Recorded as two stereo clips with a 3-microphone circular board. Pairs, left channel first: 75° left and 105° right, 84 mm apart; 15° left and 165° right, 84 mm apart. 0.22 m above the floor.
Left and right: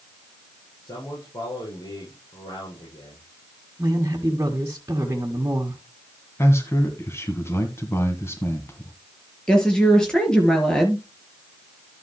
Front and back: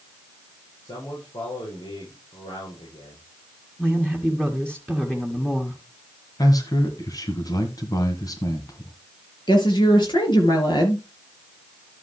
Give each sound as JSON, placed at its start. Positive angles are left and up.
{"t": 0.8, "sound": "a man speaking", "azimuth_deg": 30, "distance_m": 6.5}
{"t": 3.8, "sound": "a man speaking", "azimuth_deg": -60, "distance_m": 2.0}
{"t": 6.4, "sound": "a man speaking", "azimuth_deg": 30, "distance_m": 2.0}
{"t": 9.5, "sound": "a woman speaking", "azimuth_deg": -5, "distance_m": 4.5}